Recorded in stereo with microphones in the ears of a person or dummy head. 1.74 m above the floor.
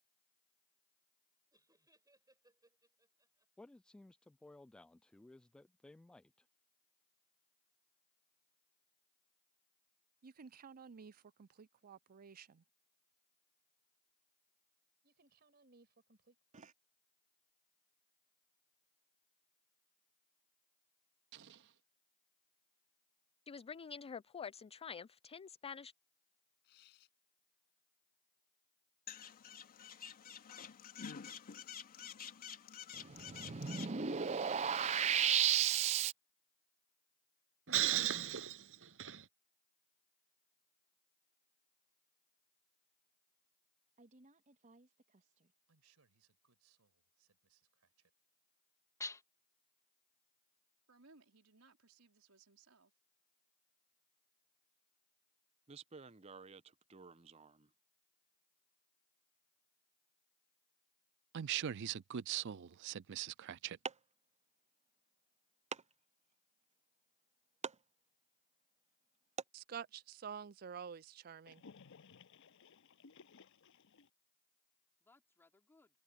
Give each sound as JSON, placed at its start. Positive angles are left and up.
{"t": 1.5, "sound": "laughter", "side_deg": -20}
{"t": 3.6, "sound": "a man speaking", "side_deg": 5}
{"t": 10.2, "sound": "a woman speaking", "side_deg": -50}
{"t": 15.0, "sound": "a woman speaking", "side_deg": -50}
{"t": 16.5, "sound": "a door slam", "side_deg": -45}
{"t": 21.3, "sound": "an explosion", "side_deg": -60}
{"t": 23.5, "sound": "a woman speaking", "side_deg": 25}
{"t": 26.6, "sound": "tearing paper", "side_deg": 60}
{"t": 29.1, "sound": "a bird", "side_deg": 45}
{"t": 32.9, "sound": "a whoosh", "side_deg": -30}
{"t": 37.7, "sound": "breaking glass", "side_deg": -65}
{"t": 44.0, "sound": "a woman speaking", "side_deg": -40}
{"t": 45.7, "sound": "a man speaking", "side_deg": -85}
{"t": 49.0, "sound": "dishes clattering", "side_deg": 15}
{"t": 50.9, "sound": "a woman speaking", "side_deg": -80}
{"t": 55.7, "sound": "a man speaking", "side_deg": -30}
{"t": 61.3, "sound": "a man speaking", "side_deg": -55}
{"t": 63.9, "sound": "chopping", "side_deg": -40}
{"t": 69.5, "sound": "a woman speaking", "side_deg": -50}
{"t": 71.5, "sound": "a splash", "side_deg": 70}
{"t": 75.0, "sound": "a woman speaking", "side_deg": 10}